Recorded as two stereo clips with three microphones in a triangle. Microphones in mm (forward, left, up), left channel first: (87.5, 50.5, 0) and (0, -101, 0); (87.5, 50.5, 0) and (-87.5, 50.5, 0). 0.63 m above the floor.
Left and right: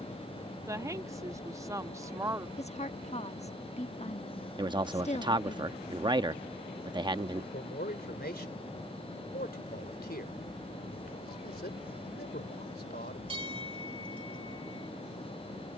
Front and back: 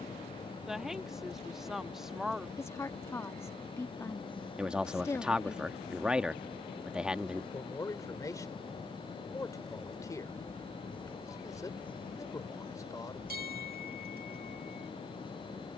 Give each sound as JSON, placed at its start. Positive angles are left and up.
{"t": 0.7, "sound": "a woman speaking", "azimuth_deg": -95}
{"t": 2.6, "sound": "a woman speaking", "azimuth_deg": 65}
{"t": 4.6, "sound": "a man speaking", "azimuth_deg": -100}
{"t": 7.5, "sound": "a man speaking", "azimuth_deg": 70}
{"t": 13.3, "sound": "a bell", "azimuth_deg": -175}